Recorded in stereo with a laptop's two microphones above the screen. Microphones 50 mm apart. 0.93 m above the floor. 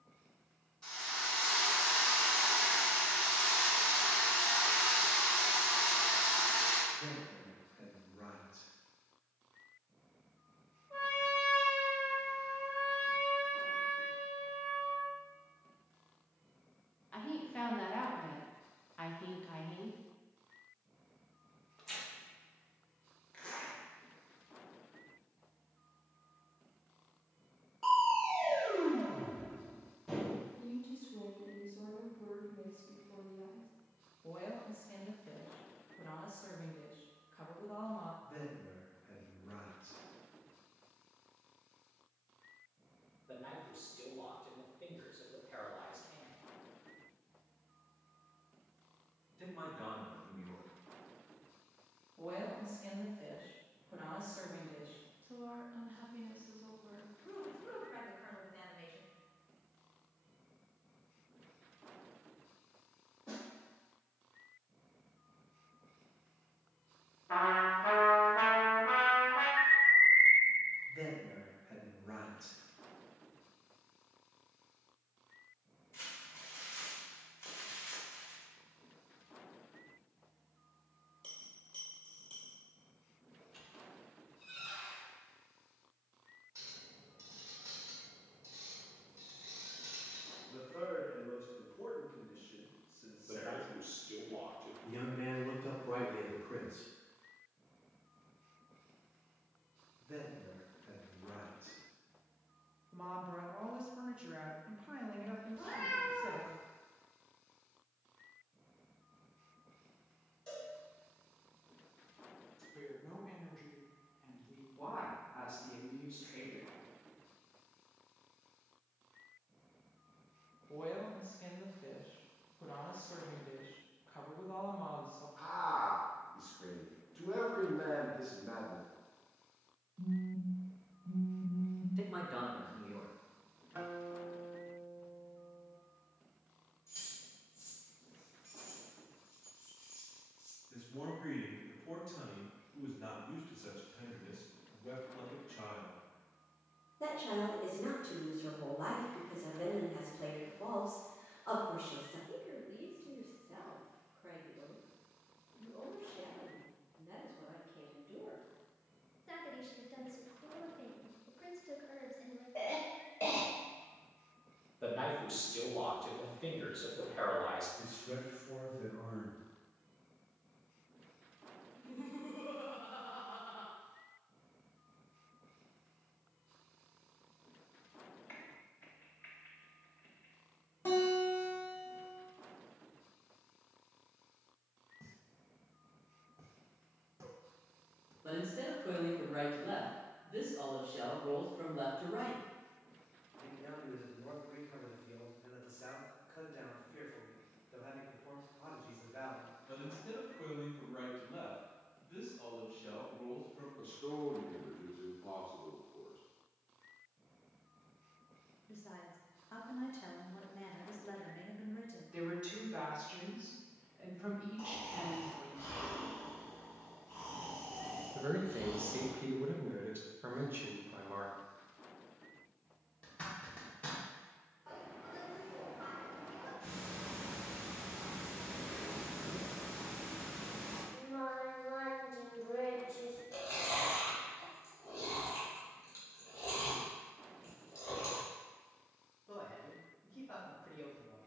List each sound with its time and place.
0.8 s a drill: 15° left (ahead or behind), 1.0 m
6.9 s a man speaking: 55° left (ahead or behind), 1.9 m
10.9 s a trumpet: 35° left (ahead or behind), 0.8 m
17.1 s a woman speaking: 30° left (ahead or behind), 0.5 m
21.8 s tearing paper: 10° left (ahead or behind), 0.6 m
23.3 s a zipper: 20° left (ahead or behind), 0.7 m
27.8 s crushing: 5° left (ahead or behind), 0.7 m
30.6 s a woman speaking: 40° left (ahead or behind), 1.0 m
34.2 s a woman speaking: 35° left (ahead or behind), 0.6 m
38.2 s a man speaking: 40° left (ahead or behind), 1.1 m
43.3 s a man speaking: 55° left (ahead or behind), 1.4 m
49.4 s a man speaking: 5° left (ahead or behind), 1.5 m
52.2 s a woman speaking: 25° right (ahead or behind), 1.1 m
55.2 s a woman speaking: 35° right (ahead or behind), 0.7 m
57.2 s a woman speaking: 25° left (ahead or behind), 1.2 m
63.3 s a snare drum: 20° left (ahead or behind), 1.4 m
67.3 s a trumpet: 55° left (ahead or behind), 1.1 m
69.6 s an alarm: 25° left (ahead or behind), 0.6 m
70.9 s a man speaking: 5° left (ahead or behind), 1.1 m
75.9 s crumpling: 70° left (ahead or behind), 1.1 m
81.2 s a dropped coin: 25° left (ahead or behind), 1.0 m
83.4 s a squeak: centre (ahead or behind), 0.7 m
86.5 s a clink: 70° right (ahead or behind), 0.8 m
90.5 s a man speaking: 60° left (ahead or behind), 1.5 m
93.3 s a man speaking: 55° right (ahead or behind), 0.7 m
94.8 s a man speaking: 40° left (ahead or behind), 1.4 m
100.0 s a man speaking: 50° right (ahead or behind), 1.0 m
102.9 s a woman speaking: 20° right (ahead or behind), 0.5 m
105.5 s a cat meowing: 65° left (ahead or behind), 1.6 m
110.5 s a cowbell: 20° left (ahead or behind), 0.9 m
112.6 s a woman speaking: 5° left (ahead or behind), 0.8 m
114.8 s a woman speaking: 25° left (ahead or behind), 1.9 m
120.7 s a woman speaking: 30° left (ahead or behind), 0.7 m
125.4 s a man speaking: centre (ahead or behind), 0.7 m
130.0 s a phone buzzing: 75° right (ahead or behind), 0.6 m
132.0 s a man speaking: 15° right (ahead or behind), 0.7 m
133.7 s a guitar: 40° right (ahead or behind), 0.7 m
136.9 s keys jangling: 80° left, 1.7 m
140.7 s a man speaking: 15° left (ahead or behind), 1.5 m
147.0 s a woman speaking: 60° left (ahead or behind), 1.7 m
152.3 s a woman speaking: 45° right (ahead or behind), 1.1 m
159.3 s a woman speaking: 5° left (ahead or behind), 0.6 m
162.6 s a cough: 55° left (ahead or behind), 1.2 m
164.8 s a man speaking: 10° left (ahead or behind), 0.8 m
167.8 s a man speaking: 50° left (ahead or behind), 1.1 m
171.8 s laughter: 45° left (ahead or behind), 1.0 m
178.3 s a crack: 45° left (ahead or behind), 0.5 m
180.8 s a guitar: 55° left (ahead or behind), 0.8 m
185.0 s a pop: 75° right (ahead or behind), 0.5 m
188.2 s a man speaking: 50° right (ahead or behind), 0.8 m
193.4 s a man speaking: 65° left (ahead or behind), 1.9 m
199.7 s a man speaking: 35° left (ahead or behind), 1.2 m
203.8 s a man speaking: 40° left (ahead or behind), 1.1 m
208.7 s a woman speaking: 55° left (ahead or behind), 0.7 m
212.1 s a woman speaking: 20° right (ahead or behind), 0.9 m
214.6 s snoring: 75° left (ahead or behind), 1.2 m
218.2 s a man speaking: 50° right (ahead or behind), 0.6 m
223.0 s a zipper: 30° left (ahead or behind), 0.7 m
224.7 s a bird: centre (ahead or behind), 0.9 m
226.6 s ticking: 20° left (ahead or behind), 1.0 m
230.9 s singing: 75° left (ahead or behind), 1.2 m
233.3 s chewing: 85° left, 1.3 m
239.3 s a man speaking: 45° left (ahead or behind), 1.8 m